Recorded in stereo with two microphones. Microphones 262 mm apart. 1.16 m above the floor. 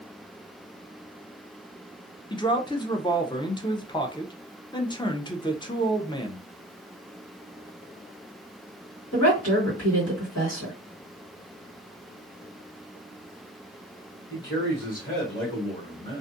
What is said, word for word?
He dropped his revolver into his pocket and turned to the two old men. "The rector," repeated the professor. "He carries his head like a lord of men."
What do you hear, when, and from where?
2.3 s a man speaking: 15° left (ahead or behind), 0.6 m
9.1 s a woman speaking: 70° left (ahead or behind), 1.7 m
14.3 s a man speaking: 50° left (ahead or behind), 1.4 m